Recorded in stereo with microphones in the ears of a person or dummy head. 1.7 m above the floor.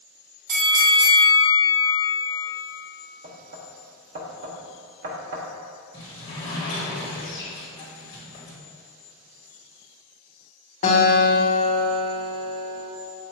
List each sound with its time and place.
0.5 s a bell: 55° right (ahead or behind), 2.5 m
3.2 s knocking: 40° right (ahead or behind), 1.1 m
5.9 s a sliding door: 20° left (ahead or behind), 3 m
10.8 s a guitar: 40° left (ahead or behind), 1.7 m